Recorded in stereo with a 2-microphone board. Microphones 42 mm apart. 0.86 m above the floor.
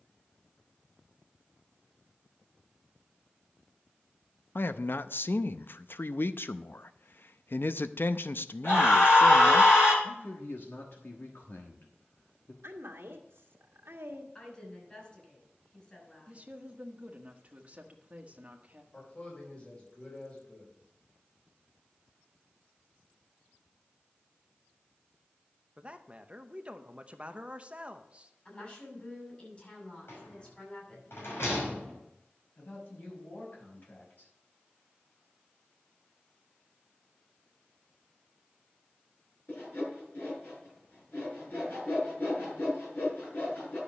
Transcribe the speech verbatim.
I have not seen him for three weeks or more, and his attentions to me are so much. Property is not to be reclaimed. I might. I... I didn't investigate, he said laughing. Monsieur has been good enough to accept a place in our camp. Our clothing is as good as good. For that matter, we don't know much about her ourselves. A mushroom boom in town laws that has sprung up at... About the new war contract.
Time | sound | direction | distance
4.5 | a man speaking | 60° left (ahead or behind) | 0.5 m
8.6 | a scream | 65° left (ahead or behind) | 7 m
10.0 | a man speaking | 60° left (ahead or behind) | 1.3 m
12.6 | a woman speaking | 80° right | 1.8 m
14.3 | a woman speaking | 20° left (ahead or behind) | 6 m
16.3 | a woman speaking | 35° right (ahead or behind) | 1.4 m
18.9 | a man speaking | 30° left (ahead or behind) | 4.5 m
25.8 | a man speaking | 30° right (ahead or behind) | 0.8 m
28.4 | a woman speaking | 30° left (ahead or behind) | 7 m
30.1 | a rattle | 75° left (ahead or behind) | 5 m
32.6 | a man speaking | 50° left (ahead or behind) | 5 m
39.5 | sawing | 55° left (ahead or behind) | 6.5 m